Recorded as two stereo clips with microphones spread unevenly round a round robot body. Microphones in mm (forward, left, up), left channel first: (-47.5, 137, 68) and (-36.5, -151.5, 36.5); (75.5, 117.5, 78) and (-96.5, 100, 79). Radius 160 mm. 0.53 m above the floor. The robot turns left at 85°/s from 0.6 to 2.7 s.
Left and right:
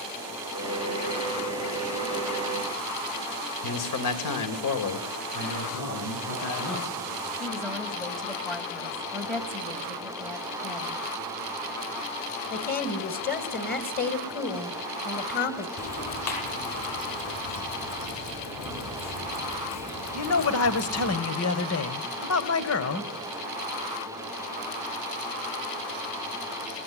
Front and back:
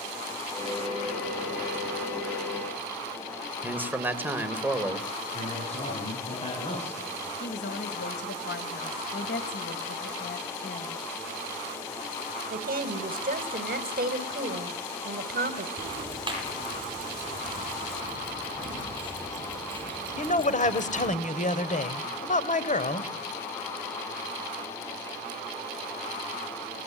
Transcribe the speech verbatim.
Hence from that time forward. He was on his way to the fireplace when Betsy was with the candy. The candy was just in that state of cooling when the compass... You know what I was telling you the other day about my girl?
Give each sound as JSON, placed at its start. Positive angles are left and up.
{"t": 3.6, "sound": "a man speaking", "azimuth_deg": 105, "distance_m": 3.5}
{"t": 5.3, "sound": "a man speaking", "azimuth_deg": 55, "distance_m": 9.5}
{"t": 7.4, "sound": "a woman speaking", "azimuth_deg": 0, "distance_m": 3.5}
{"t": 12.5, "sound": "a woman speaking", "azimuth_deg": 155, "distance_m": 2.5}
{"t": 15.8, "sound": "ticking", "azimuth_deg": 125, "distance_m": 9.5}
{"t": 20.1, "sound": "a woman speaking", "azimuth_deg": 50, "distance_m": 2.5}